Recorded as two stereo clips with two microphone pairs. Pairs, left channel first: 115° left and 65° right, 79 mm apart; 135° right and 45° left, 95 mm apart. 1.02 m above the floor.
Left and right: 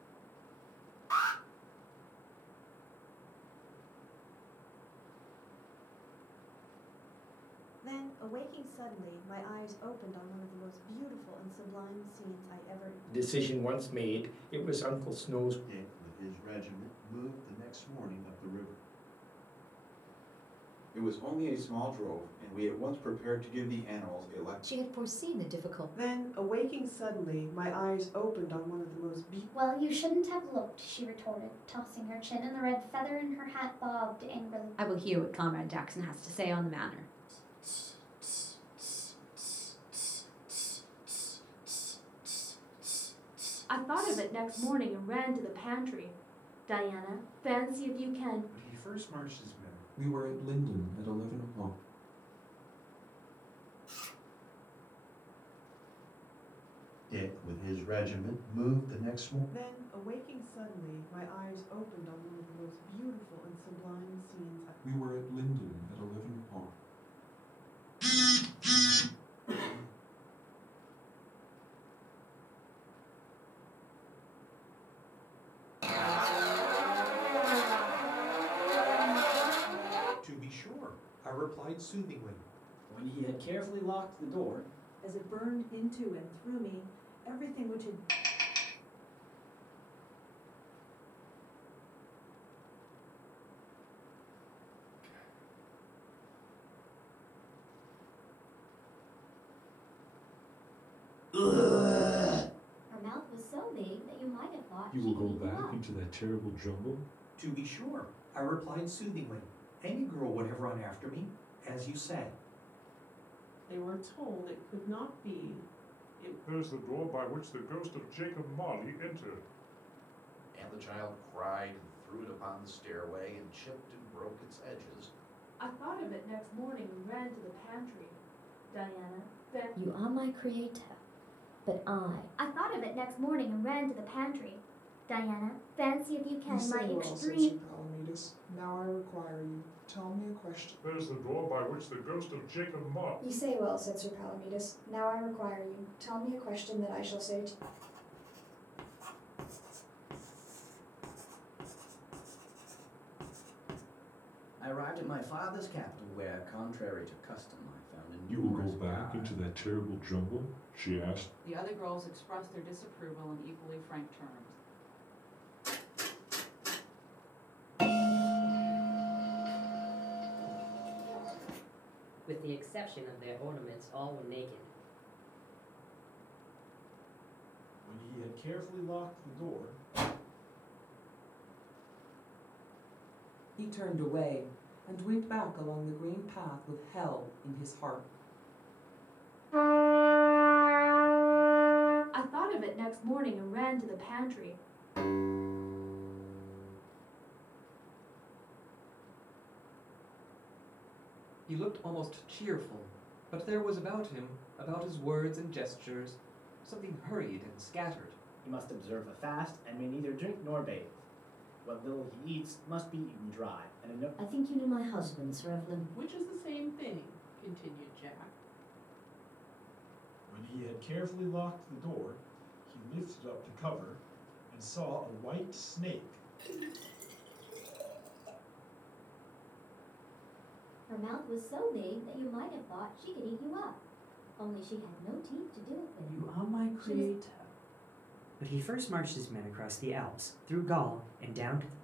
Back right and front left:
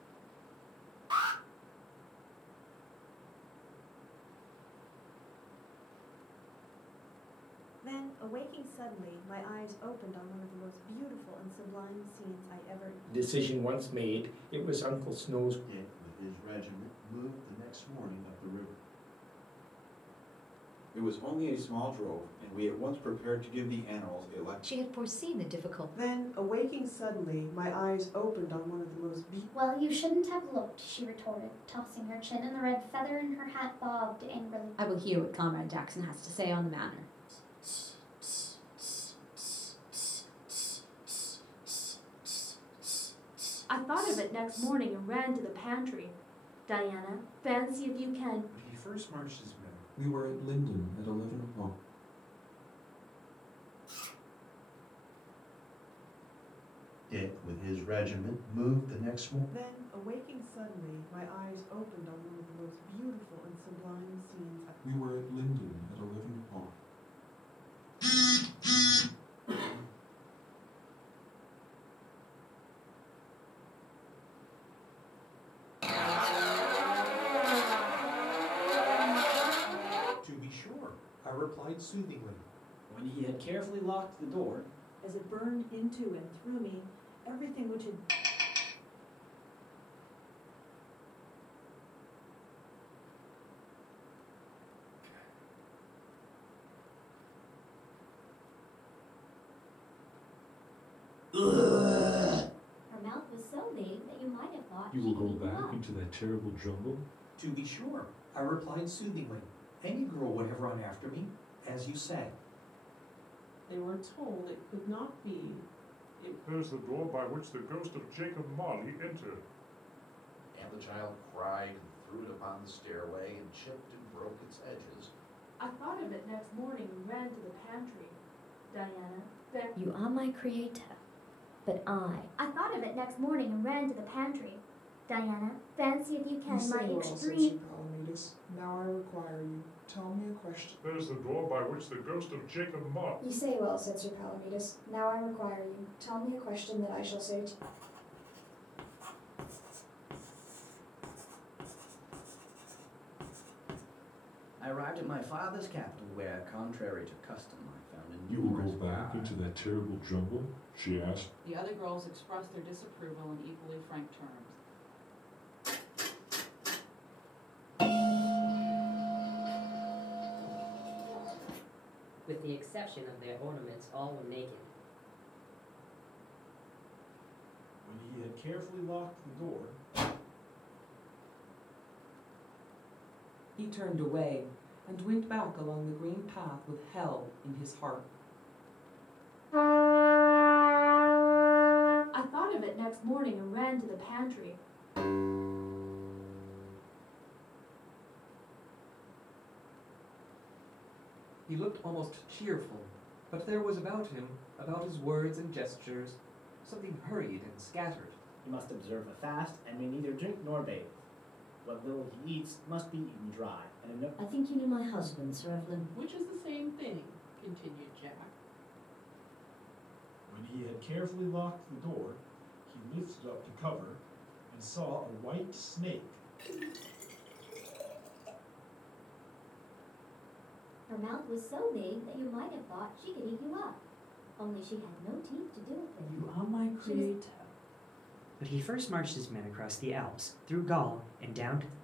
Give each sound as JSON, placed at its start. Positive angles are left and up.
{"t": 1.1, "sound": "an alarm", "azimuth_deg": 75, "distance_m": 1.0}
{"t": 7.8, "sound": "a woman speaking", "azimuth_deg": 160, "distance_m": 0.6}
{"t": 13.1, "sound": "a man speaking", "azimuth_deg": 30, "distance_m": 0.8}
{"t": 15.7, "sound": "a man speaking", "azimuth_deg": 80, "distance_m": 1.0}
{"t": 20.9, "sound": "a man speaking", "azimuth_deg": -160, "distance_m": 1.6}
{"t": 24.6, "sound": "a woman speaking", "azimuth_deg": -40, "distance_m": 0.6}
{"t": 25.9, "sound": "a woman speaking", "azimuth_deg": 175, "distance_m": 0.9}
{"t": 29.5, "sound": "a woman speaking", "azimuth_deg": 0, "distance_m": 1.1}
{"t": 34.8, "sound": "a woman speaking", "azimuth_deg": 10, "distance_m": 0.5}
{"t": 37.3, "sound": "a hiss", "azimuth_deg": -165, "distance_m": 1.8}
{"t": 43.7, "sound": "a woman speaking", "azimuth_deg": -30, "distance_m": 0.6}
{"t": 48.5, "sound": "a man speaking", "azimuth_deg": -10, "distance_m": 0.8}
{"t": 50.0, "sound": "a man speaking", "azimuth_deg": -105, "distance_m": 0.6}
{"t": 53.9, "sound": "chewing", "azimuth_deg": -165, "distance_m": 1.2}
{"t": 57.1, "sound": "a man speaking", "azimuth_deg": 120, "distance_m": 1.2}
{"t": 59.5, "sound": "a woman speaking", "azimuth_deg": 90, "distance_m": 0.5}
{"t": 64.8, "sound": "a man speaking", "azimuth_deg": -165, "distance_m": 2.0}
{"t": 68.0, "sound": "a phone buzzing", "azimuth_deg": -150, "distance_m": 0.7}
{"t": 69.5, "sound": "a cough", "azimuth_deg": 70, "distance_m": 1.0}
{"t": 75.8, "sound": "a zipper", "azimuth_deg": -45, "distance_m": 0.8}
{"t": 80.2, "sound": "a man speaking", "azimuth_deg": -160, "distance_m": 0.8}
{"t": 82.9, "sound": "a man speaking", "azimuth_deg": 140, "distance_m": 1.4}
{"t": 85.0, "sound": "a woman speaking", "azimuth_deg": 175, "distance_m": 1.8}
{"t": 88.1, "sound": "tapping", "azimuth_deg": 85, "distance_m": 1.0}
{"t": 95.0, "sound": "whispering", "azimuth_deg": -5, "distance_m": 0.6}
{"t": 101.3, "sound": "a scream", "azimuth_deg": 50, "distance_m": 0.8}
{"t": 102.9, "sound": "a woman speaking", "azimuth_deg": -160, "distance_m": 1.9}
{"t": 104.9, "sound": "a man speaking", "azimuth_deg": 150, "distance_m": 1.6}
{"t": 107.4, "sound": "a man speaking", "azimuth_deg": 180, "distance_m": 1.7}
{"t": 113.7, "sound": "a woman speaking", "azimuth_deg": 180, "distance_m": 1.1}
{"t": 116.5, "sound": "a man speaking", "azimuth_deg": 90, "distance_m": 0.6}
{"t": 120.5, "sound": "a man speaking", "azimuth_deg": -150, "distance_m": 1.2}
{"t": 125.6, "sound": "a woman speaking", "azimuth_deg": 160, "distance_m": 1.4}
{"t": 129.8, "sound": "a woman speaking", "azimuth_deg": -45, "distance_m": 0.6}
{"t": 132.4, "sound": "a woman speaking", "azimuth_deg": 75, "distance_m": 0.6}
{"t": 136.5, "sound": "a woman speaking", "azimuth_deg": 160, "distance_m": 1.0}
{"t": 140.8, "sound": "a man speaking", "azimuth_deg": 125, "distance_m": 1.2}
{"t": 143.2, "sound": "a woman speaking", "azimuth_deg": -145, "distance_m": 0.9}
{"t": 147.6, "sound": "writing", "azimuth_deg": -25, "distance_m": 0.5}
{"t": 154.6, "sound": "a man speaking", "azimuth_deg": 120, "distance_m": 0.7}
{"t": 158.3, "sound": "a man speaking", "azimuth_deg": -170, "distance_m": 0.6}
{"t": 161.4, "sound": "a woman speaking", "azimuth_deg": 55, "distance_m": 0.9}
{"t": 165.6, "sound": "a gunshot", "azimuth_deg": 170, "distance_m": 2.0}
{"t": 167.8, "sound": "a bell", "azimuth_deg": -155, "distance_m": 1.5}
{"t": 172.3, "sound": "a man speaking", "azimuth_deg": -15, "distance_m": 0.5}
{"t": 177.8, "sound": "a man speaking", "azimuth_deg": 95, "distance_m": 1.3}
{"t": 179.9, "sound": "a whoosh", "azimuth_deg": -175, "distance_m": 2.0}
{"t": 183.6, "sound": "a woman speaking", "azimuth_deg": 110, "distance_m": 0.7}
{"t": 189.5, "sound": "a trumpet", "azimuth_deg": -165, "distance_m": 1.0}
{"t": 192.1, "sound": "a woman speaking", "azimuth_deg": -140, "distance_m": 1.3}
{"t": 195.0, "sound": "a guitar", "azimuth_deg": 70, "distance_m": 1.4}
{"t": 201.5, "sound": "a man speaking", "azimuth_deg": 0, "distance_m": 0.6}
{"t": 208.4, "sound": "a man speaking", "azimuth_deg": 10, "distance_m": 0.9}
{"t": 214.2, "sound": "a woman speaking", "azimuth_deg": -150, "distance_m": 1.4}
{"t": 215.9, "sound": "a woman speaking", "azimuth_deg": 55, "distance_m": 0.8}
{"t": 220.3, "sound": "a man speaking", "azimuth_deg": 30, "distance_m": 0.9}
{"t": 226.4, "sound": "a splash", "azimuth_deg": -60, "distance_m": 0.5}
{"t": 230.9, "sound": "a woman speaking", "azimuth_deg": 100, "distance_m": 1.0}
{"t": 236.1, "sound": "a woman speaking", "azimuth_deg": 160, "distance_m": 1.8}
{"t": 238.4, "sound": "a man speaking", "azimuth_deg": -35, "distance_m": 0.5}